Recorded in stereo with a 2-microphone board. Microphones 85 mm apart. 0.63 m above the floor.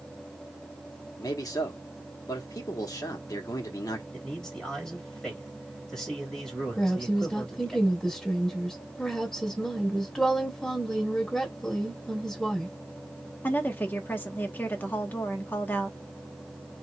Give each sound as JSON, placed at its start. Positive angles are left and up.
{"t": 1.2, "sound": "a man speaking", "side_deg": 45, "distance_m": 1.0}
{"t": 4.1, "sound": "a man speaking", "side_deg": 10, "distance_m": 1.6}
{"t": 6.8, "sound": "a woman speaking", "side_deg": 5, "distance_m": 1.2}
{"t": 13.4, "sound": "a woman speaking", "side_deg": 20, "distance_m": 0.7}